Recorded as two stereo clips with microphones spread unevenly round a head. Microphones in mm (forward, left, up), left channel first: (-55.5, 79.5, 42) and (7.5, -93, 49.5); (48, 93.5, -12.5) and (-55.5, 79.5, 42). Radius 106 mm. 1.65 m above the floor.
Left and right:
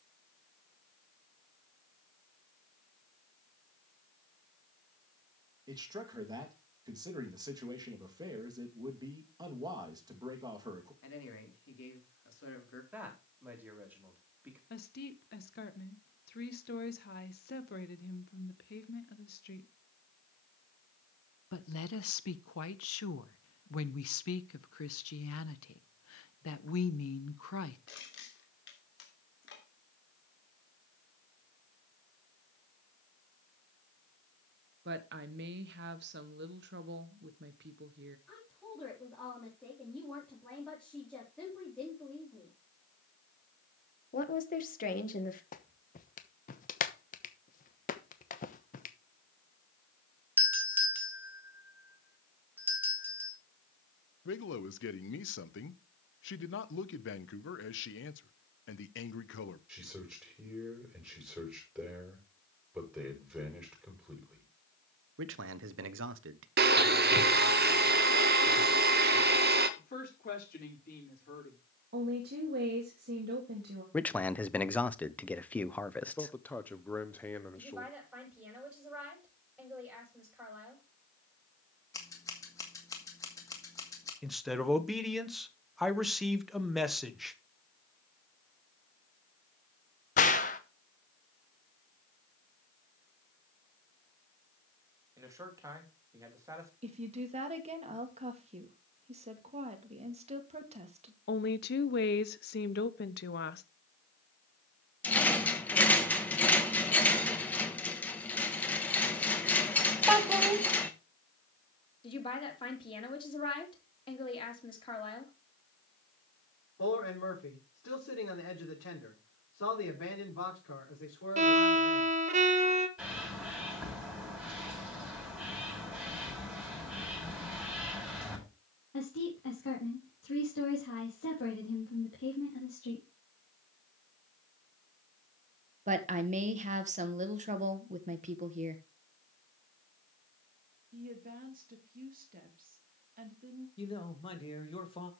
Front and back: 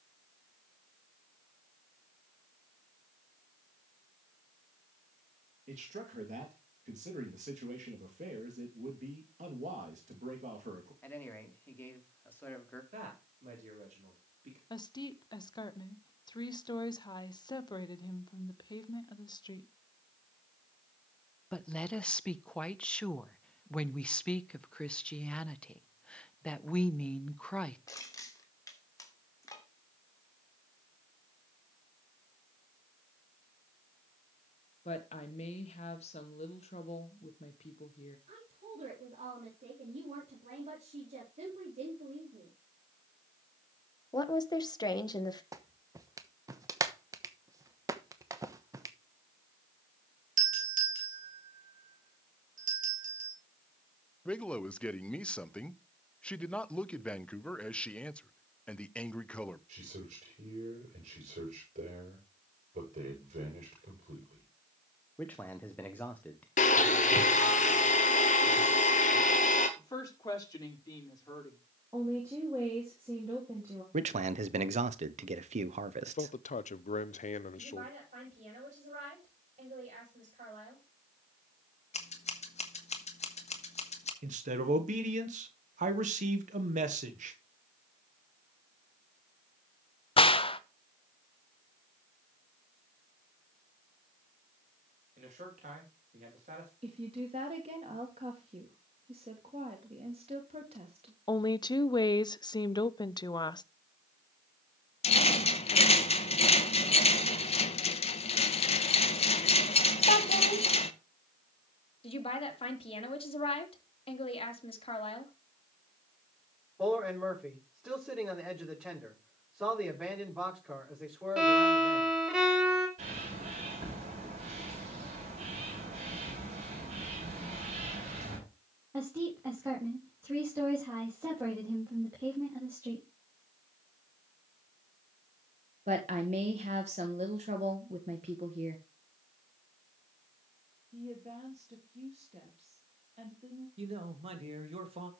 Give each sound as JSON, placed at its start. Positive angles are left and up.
{"t": 5.7, "sound": "a man speaking", "azimuth_deg": -140, "distance_m": 2.5}
{"t": 11.0, "sound": "a man speaking", "azimuth_deg": 85, "distance_m": 3.5}
{"t": 12.9, "sound": "a man speaking", "azimuth_deg": -150, "distance_m": 3.5}
{"t": 14.7, "sound": "a woman speaking", "azimuth_deg": 65, "distance_m": 1.3}
{"t": 21.5, "sound": "a woman speaking", "azimuth_deg": 105, "distance_m": 0.9}
{"t": 27.9, "sound": "crushing", "azimuth_deg": 75, "distance_m": 3.0}
{"t": 34.9, "sound": "a woman speaking", "azimuth_deg": -35, "distance_m": 1.3}
{"t": 38.3, "sound": "a woman speaking", "azimuth_deg": -165, "distance_m": 4.0}
{"t": 44.1, "sound": "a woman speaking", "azimuth_deg": 60, "distance_m": 1.7}
{"t": 45.5, "sound": "a clap", "azimuth_deg": 155, "distance_m": 1.1}
{"t": 50.4, "sound": "a doorbell", "azimuth_deg": -150, "distance_m": 3.5}
{"t": 54.2, "sound": "a man speaking", "azimuth_deg": 85, "distance_m": 0.9}
{"t": 59.7, "sound": "a man speaking", "azimuth_deg": -150, "distance_m": 7.5}
{"t": 65.2, "sound": "a man speaking", "azimuth_deg": -85, "distance_m": 0.9}
{"t": 66.6, "sound": "a blender", "azimuth_deg": -30, "distance_m": 0.8}
{"t": 69.8, "sound": "a woman speaking", "azimuth_deg": 65, "distance_m": 5.0}
{"t": 71.9, "sound": "a woman speaking", "azimuth_deg": -105, "distance_m": 2.5}
{"t": 73.9, "sound": "a man speaking", "azimuth_deg": -170, "distance_m": 0.8}
{"t": 76.1, "sound": "a man speaking", "azimuth_deg": 25, "distance_m": 0.7}
{"t": 77.5, "sound": "a woman speaking", "azimuth_deg": -155, "distance_m": 7.5}
{"t": 81.9, "sound": "scissors", "azimuth_deg": 35, "distance_m": 2.0}
{"t": 84.2, "sound": "a man speaking", "azimuth_deg": -160, "distance_m": 1.4}
{"t": 90.2, "sound": "a gunshot", "azimuth_deg": 60, "distance_m": 0.7}
{"t": 95.2, "sound": "a man speaking", "azimuth_deg": -145, "distance_m": 3.0}
{"t": 96.8, "sound": "a woman speaking", "azimuth_deg": -125, "distance_m": 2.0}
{"t": 101.3, "sound": "a woman speaking", "azimuth_deg": 70, "distance_m": 0.8}
{"t": 105.0, "sound": "a rattle", "azimuth_deg": 30, "distance_m": 0.8}
{"t": 110.1, "sound": "a child speaking", "azimuth_deg": 15, "distance_m": 1.9}
{"t": 112.0, "sound": "a woman speaking", "azimuth_deg": 45, "distance_m": 3.0}
{"t": 116.8, "sound": "a man speaking", "azimuth_deg": 105, "distance_m": 5.5}
{"t": 121.4, "sound": "a violin", "azimuth_deg": -110, "distance_m": 1.1}
{"t": 123.0, "sound": "a bird", "azimuth_deg": -155, "distance_m": 7.0}
{"t": 128.9, "sound": "a woman speaking", "azimuth_deg": 120, "distance_m": 3.5}
{"t": 135.9, "sound": "a woman speaking", "azimuth_deg": -120, "distance_m": 1.6}
{"t": 140.9, "sound": "a woman speaking", "azimuth_deg": -115, "distance_m": 3.0}
{"t": 143.8, "sound": "a man speaking", "azimuth_deg": 175, "distance_m": 2.5}